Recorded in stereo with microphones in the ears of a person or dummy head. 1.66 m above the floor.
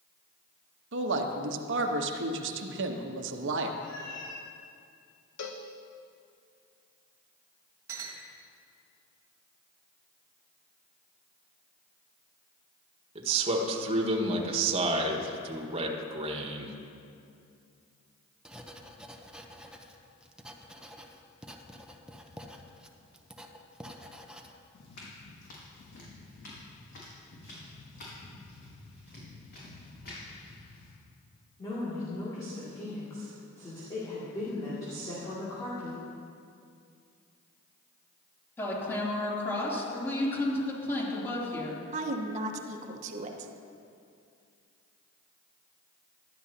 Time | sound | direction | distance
0.9 | a man speaking | 80° right | 1.0 m
3.8 | a cat meowing | 70° left (ahead or behind) | 4.5 m
5.4 | a cowbell | 75° left (ahead or behind) | 0.9 m
7.9 | a clink | 20° right (ahead or behind) | 2.5 m
13.2 | a man speaking | 40° right (ahead or behind) | 1.5 m
18.4 | writing | 5° right (ahead or behind) | 0.8 m
24.7 | footsteps | 55° left (ahead or behind) | 3.5 m
31.6 | a woman speaking | 25° left (ahead or behind) | 2.5 m
38.6 | a woman speaking | 15° left (ahead or behind) | 3 m
41.9 | a woman speaking | 45° right (ahead or behind) | 1.1 m